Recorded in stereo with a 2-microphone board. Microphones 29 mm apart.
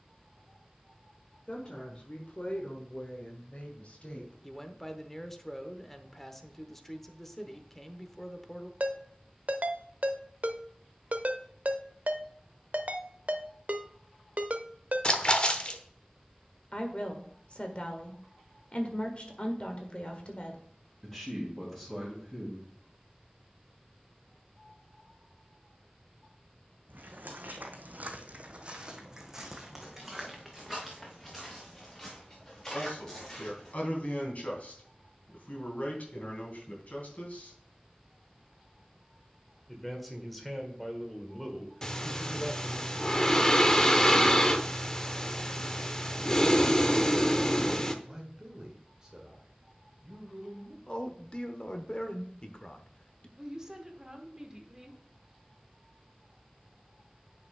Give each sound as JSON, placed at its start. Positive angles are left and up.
{"t": 1.5, "sound": "a woman speaking", "side_deg": 25, "distance_m": 1.4}
{"t": 4.4, "sound": "a man speaking", "side_deg": 10, "distance_m": 0.9}
{"t": 8.8, "sound": "a ringtone", "side_deg": -60, "distance_m": 0.7}
{"t": 15.0, "sound": "a splash", "side_deg": 35, "distance_m": 0.9}
{"t": 16.7, "sound": "a woman speaking", "side_deg": 40, "distance_m": 1.5}
{"t": 21.0, "sound": "a man speaking", "side_deg": 5, "distance_m": 3.0}
{"t": 26.9, "sound": "footsteps", "side_deg": -75, "distance_m": 1.8}
{"t": 32.7, "sound": "a man speaking", "side_deg": 55, "distance_m": 3.0}
{"t": 39.7, "sound": "a man speaking", "side_deg": 0, "distance_m": 1.8}
{"t": 41.8, "sound": "breathing", "side_deg": 20, "distance_m": 0.7}
{"t": 48.0, "sound": "a man speaking", "side_deg": -25, "distance_m": 1.7}
{"t": 50.9, "sound": "a man speaking", "side_deg": 30, "distance_m": 0.9}
{"t": 53.4, "sound": "a woman speaking", "side_deg": -25, "distance_m": 1.2}